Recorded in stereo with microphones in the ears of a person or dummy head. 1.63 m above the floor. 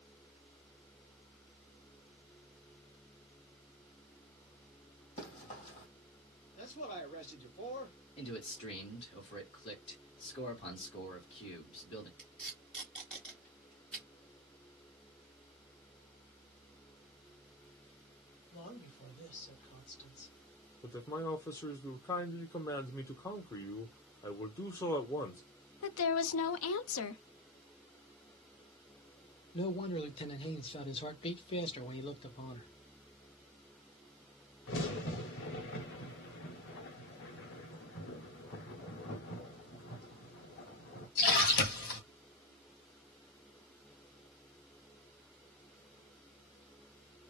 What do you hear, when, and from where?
5.2 s running footsteps: 35° left (ahead or behind), 3 m
6.6 s a man speaking: 45° left (ahead or behind), 2.5 m
8.2 s a man speaking: 35° left (ahead or behind), 2.5 m
12.2 s tape being pulled: 5° left (ahead or behind), 1.8 m
18.5 s a woman speaking: 45° left (ahead or behind), 2.5 m
20.8 s a man speaking: 20° left (ahead or behind), 0.6 m
25.8 s a woman speaking: 80° left, 0.5 m
29.5 s a man speaking: 35° left (ahead or behind), 0.8 m
34.7 s a crack: 70° left (ahead or behind), 1.0 m
41.2 s a splash: 55° left (ahead or behind), 1.9 m